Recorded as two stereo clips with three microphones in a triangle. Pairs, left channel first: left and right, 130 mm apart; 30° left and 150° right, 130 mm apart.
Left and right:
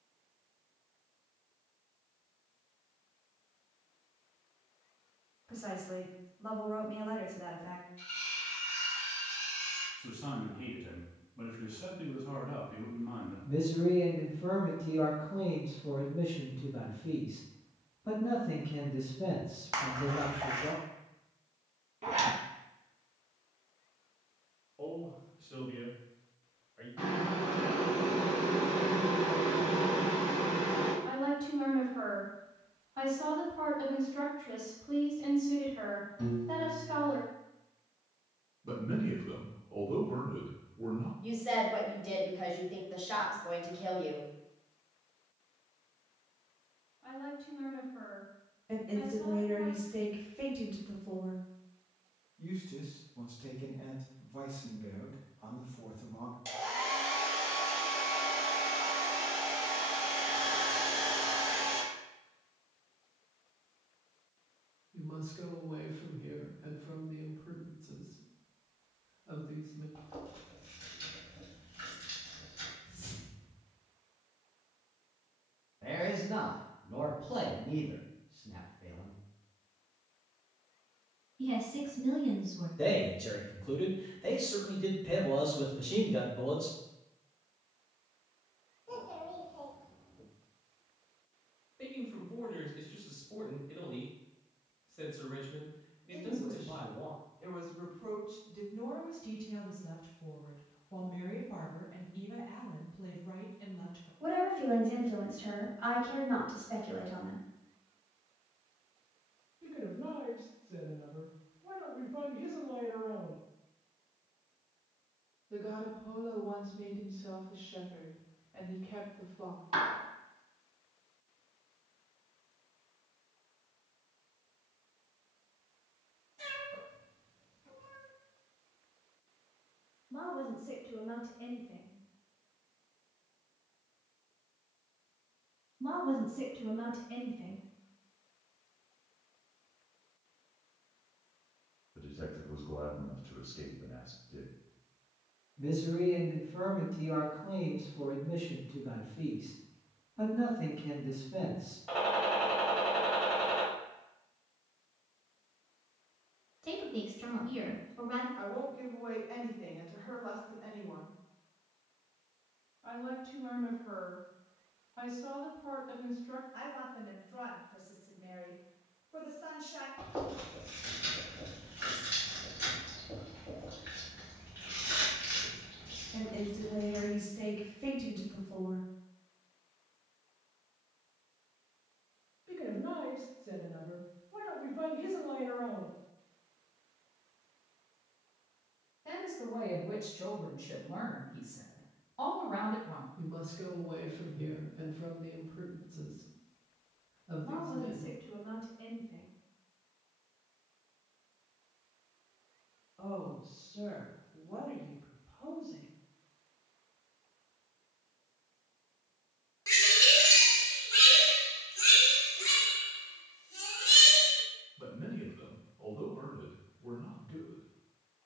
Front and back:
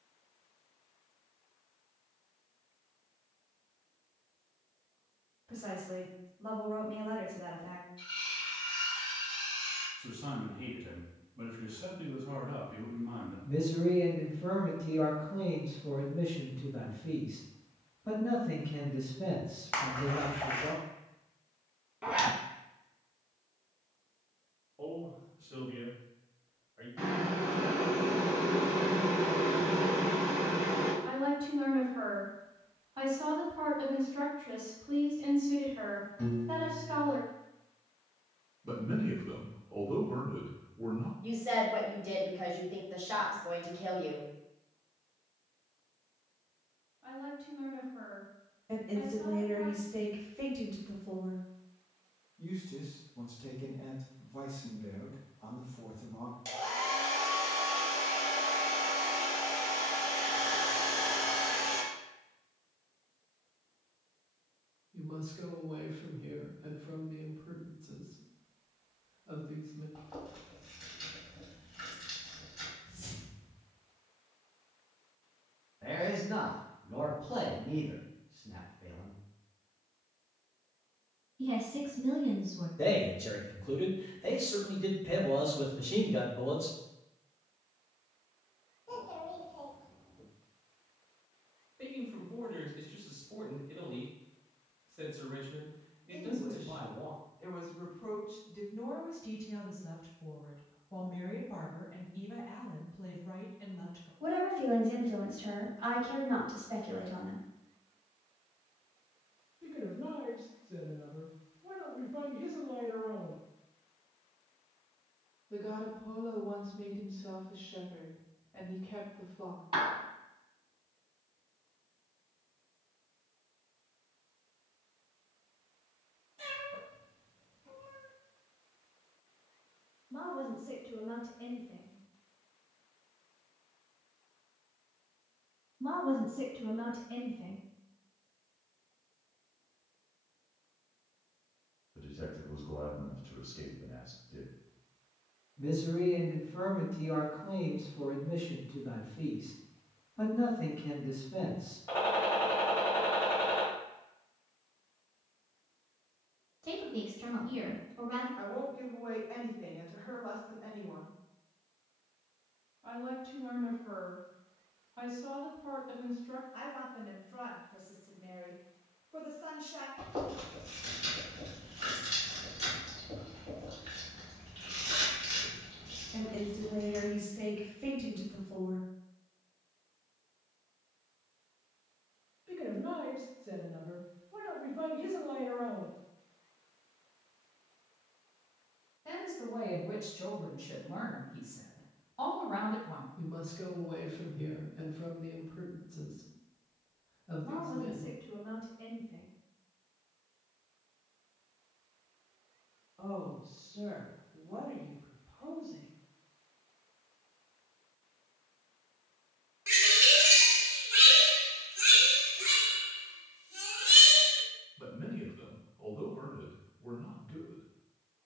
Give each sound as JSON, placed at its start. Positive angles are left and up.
{"t": 5.5, "sound": "a woman speaking", "azimuth_deg": -125, "distance_m": 1.7}
{"t": 8.0, "sound": "cutlery clinking", "azimuth_deg": 20, "distance_m": 0.9}
{"t": 10.0, "sound": "a man speaking", "azimuth_deg": -170, "distance_m": 1.6}
{"t": 13.4, "sound": "a man speaking", "azimuth_deg": 55, "distance_m": 1.1}
{"t": 19.7, "sound": "a splash", "azimuth_deg": -40, "distance_m": 0.5}
{"t": 22.0, "sound": "a zipper", "azimuth_deg": -70, "distance_m": 0.5}
{"t": 24.8, "sound": "a man speaking", "azimuth_deg": -170, "distance_m": 1.0}
{"t": 27.0, "sound": "boiling", "azimuth_deg": -130, "distance_m": 1.7}
{"t": 31.0, "sound": "a woman speaking", "azimuth_deg": -130, "distance_m": 1.9}
{"t": 36.2, "sound": "a piano", "azimuth_deg": -40, "distance_m": 1.1}
{"t": 38.6, "sound": "a man speaking", "azimuth_deg": -120, "distance_m": 1.3}
{"t": 41.2, "sound": "a woman speaking", "azimuth_deg": -170, "distance_m": 0.9}
{"t": 47.0, "sound": "a woman speaking", "azimuth_deg": 165, "distance_m": 1.4}
{"t": 48.7, "sound": "a woman speaking", "azimuth_deg": -160, "distance_m": 1.0}
{"t": 52.4, "sound": "a man speaking", "azimuth_deg": -20, "distance_m": 1.1}
{"t": 56.5, "sound": "a hair dryer", "azimuth_deg": -30, "distance_m": 1.0}
{"t": 64.9, "sound": "a woman speaking", "azimuth_deg": -150, "distance_m": 1.3}
{"t": 70.0, "sound": "chewing", "azimuth_deg": -60, "distance_m": 1.9}
{"t": 72.8, "sound": "a whoosh", "azimuth_deg": -140, "distance_m": 1.1}
{"t": 75.8, "sound": "a man speaking", "azimuth_deg": -100, "distance_m": 1.7}
{"t": 81.4, "sound": "a woman speaking", "azimuth_deg": -115, "distance_m": 2.0}
{"t": 82.8, "sound": "a man speaking", "azimuth_deg": 15, "distance_m": 1.0}
{"t": 88.9, "sound": "a child speaking", "azimuth_deg": 30, "distance_m": 1.0}
{"t": 91.8, "sound": "a man speaking", "azimuth_deg": 165, "distance_m": 1.2}
{"t": 96.1, "sound": "a woman speaking", "azimuth_deg": -20, "distance_m": 1.1}
{"t": 98.7, "sound": "a woman speaking", "azimuth_deg": 75, "distance_m": 1.1}
{"t": 104.2, "sound": "a woman speaking", "azimuth_deg": -155, "distance_m": 1.5}
{"t": 109.6, "sound": "a woman speaking", "azimuth_deg": -135, "distance_m": 1.7}
{"t": 115.5, "sound": "a woman speaking", "azimuth_deg": -25, "distance_m": 1.2}
{"t": 119.7, "sound": "a clap", "azimuth_deg": -110, "distance_m": 1.8}
{"t": 126.4, "sound": "a cat meowing", "azimuth_deg": -115, "distance_m": 1.8}
{"t": 130.1, "sound": "a woman speaking", "azimuth_deg": 60, "distance_m": 1.0}
{"t": 135.8, "sound": "a woman speaking", "azimuth_deg": -115, "distance_m": 2.0}
{"t": 141.9, "sound": "a man speaking", "azimuth_deg": 55, "distance_m": 1.1}
{"t": 145.6, "sound": "a man speaking", "azimuth_deg": -30, "distance_m": 1.2}
{"t": 151.9, "sound": "a gunshot", "azimuth_deg": 5, "distance_m": 0.8}
{"t": 156.6, "sound": "a woman speaking", "azimuth_deg": -170, "distance_m": 1.0}
{"t": 158.4, "sound": "a woman speaking", "azimuth_deg": 0, "distance_m": 1.3}
{"t": 162.8, "sound": "a woman speaking", "azimuth_deg": -135, "distance_m": 1.7}
{"t": 166.5, "sound": "a woman speaking", "azimuth_deg": -135, "distance_m": 1.3}
{"t": 170.0, "sound": "chewing", "azimuth_deg": -160, "distance_m": 1.1}
{"t": 176.1, "sound": "a woman speaking", "azimuth_deg": -95, "distance_m": 1.3}
{"t": 182.5, "sound": "a woman speaking", "azimuth_deg": -95, "distance_m": 0.9}
{"t": 189.1, "sound": "a woman speaking", "azimuth_deg": 60, "distance_m": 1.3}
{"t": 193.2, "sound": "a woman speaking", "azimuth_deg": -55, "distance_m": 1.4}
{"t": 197.4, "sound": "a woman speaking", "azimuth_deg": -115, "distance_m": 1.9}
{"t": 203.0, "sound": "a woman speaking", "azimuth_deg": 180, "distance_m": 1.0}
{"t": 209.7, "sound": "a bird", "azimuth_deg": 145, "distance_m": 0.5}
{"t": 214.8, "sound": "a man speaking", "azimuth_deg": -40, "distance_m": 1.5}